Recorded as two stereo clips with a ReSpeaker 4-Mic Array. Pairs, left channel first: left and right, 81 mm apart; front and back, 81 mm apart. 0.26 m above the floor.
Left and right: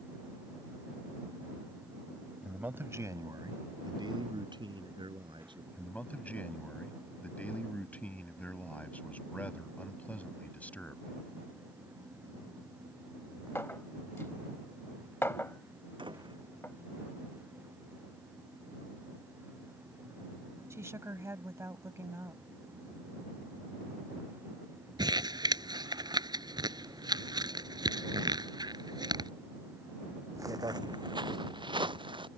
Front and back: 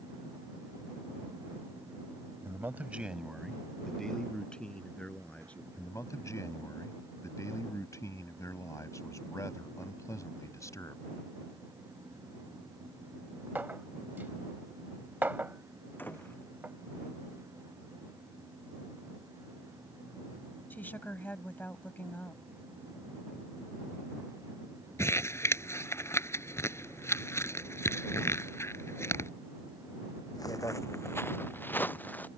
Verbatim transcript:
In the month of January, the daily routine of their lives in the month of January, the daily routine of their lives was rather unpleasantly disturbed. She shook her head without looking up.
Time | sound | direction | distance
2.4 | a man speaking | 160° right | ?
5.7 | a man speaking | 25° left | ?
13.6 | a clink | 130° left | ?
16.0 | a door slam | 65° right | ?
20.7 | a woman speaking | 55° right | ?
25.0 | crumpling | 55° right | ?
30.4 | footsteps | 40° right | ?